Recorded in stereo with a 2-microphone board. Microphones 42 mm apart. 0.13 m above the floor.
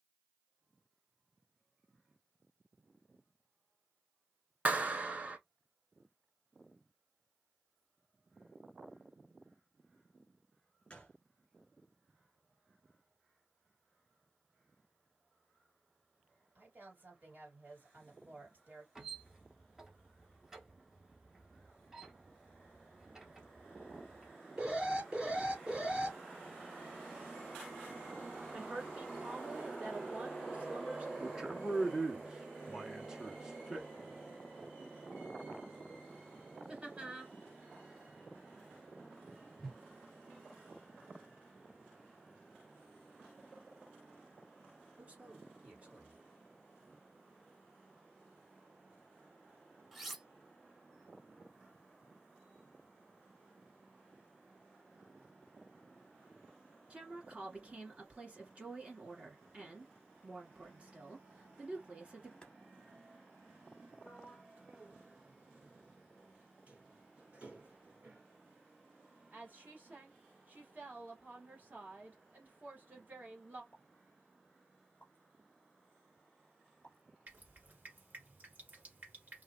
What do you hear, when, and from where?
4.7 s a clap: 30° right (ahead or behind), 1.0 m
10.9 s a gunshot: 20° left (ahead or behind), 1.5 m
16.6 s a woman speaking: 45° right (ahead or behind), 2.5 m
18.9 s a squeak: 15° right (ahead or behind), 1.0 m
24.6 s an alarm: 20° right (ahead or behind), 2.5 m
28.5 s a woman speaking: 30° right (ahead or behind), 1.8 m
31.2 s a man speaking: 15° right (ahead or behind), 1.1 m
36.7 s laughter: 30° right (ahead or behind), 1.9 m
39.6 s a whoosh: 5° right (ahead or behind), 1.4 m
45.0 s a man speaking: 35° right (ahead or behind), 2 m
49.9 s cutlery clinking: centre (ahead or behind), 0.6 m
56.9 s a woman speaking: 30° right (ahead or behind), 1.7 m
62.4 s boiling: 20° left (ahead or behind), 0.8 m
64.0 s a sliding door: 30° right (ahead or behind), 2.5 m
69.3 s a woman speaking: 40° right (ahead or behind), 1.6 m
73.7 s a pop: 25° left (ahead or behind), 1.0 m
77.3 s dripping: 40° right (ahead or behind), 2 m